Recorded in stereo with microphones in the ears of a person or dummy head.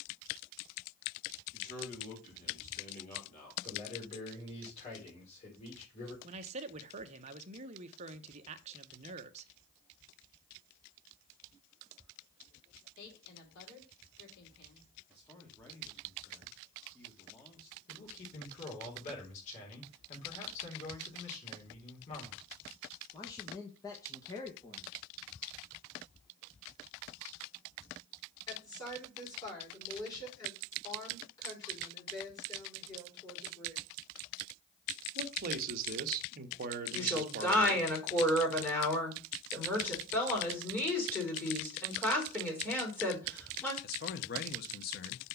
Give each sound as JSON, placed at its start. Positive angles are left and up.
{"t": 1.5, "sound": "a man speaking", "side_deg": 45, "distance_m": 3.0}
{"t": 3.6, "sound": "a man speaking", "side_deg": 40, "distance_m": 4.0}
{"t": 6.2, "sound": "a man speaking", "side_deg": -40, "distance_m": 0.8}
{"t": 13.0, "sound": "a woman speaking", "side_deg": 55, "distance_m": 3.0}
{"t": 15.1, "sound": "a man speaking", "side_deg": 15, "distance_m": 1.6}
{"t": 17.9, "sound": "a man speaking", "side_deg": 40, "distance_m": 3.5}
{"t": 23.1, "sound": "a man speaking", "side_deg": 20, "distance_m": 1.1}
{"t": 28.5, "sound": "a woman speaking", "side_deg": 20, "distance_m": 4.5}
{"t": 35.1, "sound": "a man speaking", "side_deg": -50, "distance_m": 1.1}
{"t": 36.9, "sound": "a woman speaking", "side_deg": 10, "distance_m": 3.5}
{"t": 43.8, "sound": "a man speaking", "side_deg": 45, "distance_m": 1.0}